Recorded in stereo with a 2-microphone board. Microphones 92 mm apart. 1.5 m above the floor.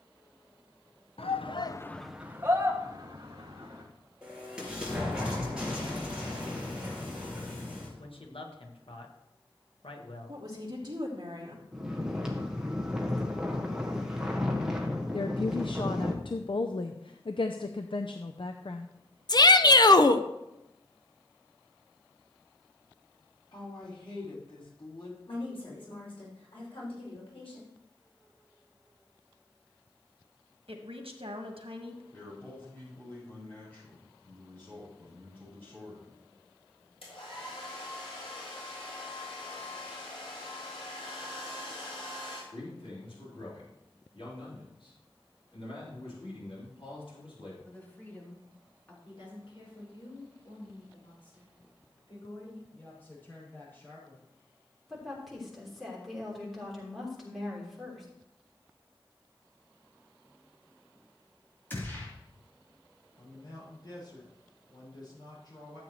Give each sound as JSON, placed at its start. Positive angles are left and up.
{"t": 1.2, "sound": "a shout", "side_deg": 80, "distance_m": 1.0}
{"t": 4.2, "sound": "an explosion", "side_deg": -10, "distance_m": 4.5}
{"t": 8.0, "sound": "a man speaking", "side_deg": 70, "distance_m": 1.5}
{"t": 10.3, "sound": "a woman speaking", "side_deg": -45, "distance_m": 3.0}
{"t": 11.7, "sound": "snoring", "side_deg": -5, "distance_m": 1.5}
{"t": 15.1, "sound": "a woman speaking", "side_deg": 60, "distance_m": 0.5}
{"t": 19.3, "sound": "a shout", "side_deg": 45, "distance_m": 0.7}
{"t": 23.5, "sound": "a woman speaking", "side_deg": 65, "distance_m": 3.5}
{"t": 25.3, "sound": "a woman speaking", "side_deg": 75, "distance_m": 6.0}
{"t": 30.7, "sound": "a woman speaking", "side_deg": -80, "distance_m": 1.5}
{"t": 32.1, "sound": "a man speaking", "side_deg": 15, "distance_m": 5.5}
{"t": 37.0, "sound": "a hair dryer", "side_deg": 75, "distance_m": 4.0}
{"t": 42.5, "sound": "a man speaking", "side_deg": 70, "distance_m": 3.5}
{"t": 47.6, "sound": "a woman speaking", "side_deg": 20, "distance_m": 3.0}
{"t": 49.0, "sound": "a woman speaking", "side_deg": 65, "distance_m": 5.5}
{"t": 52.7, "sound": "a woman speaking", "side_deg": 20, "distance_m": 5.5}
{"t": 54.9, "sound": "a woman speaking", "side_deg": 0, "distance_m": 3.5}
{"t": 61.7, "sound": "a gunshot", "side_deg": 20, "distance_m": 4.0}
{"t": 63.2, "sound": "a man speaking", "side_deg": 50, "distance_m": 6.0}